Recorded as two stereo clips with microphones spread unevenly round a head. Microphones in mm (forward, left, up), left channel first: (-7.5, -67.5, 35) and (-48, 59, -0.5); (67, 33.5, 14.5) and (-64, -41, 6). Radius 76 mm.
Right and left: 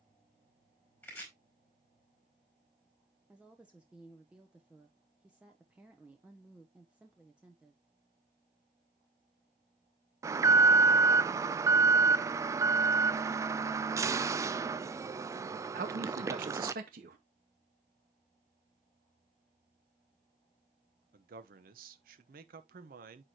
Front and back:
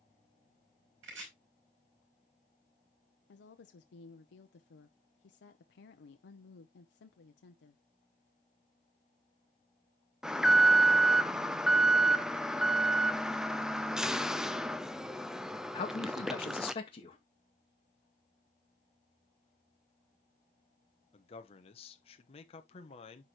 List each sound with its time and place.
1.0 s chopping: 145° right, 5 m
3.3 s a woman speaking: 30° left, 0.7 m
10.2 s an alarm: 130° left, 0.5 m
15.7 s a man speaking: 85° left, 2 m
21.1 s a man speaking: 85° left, 1.1 m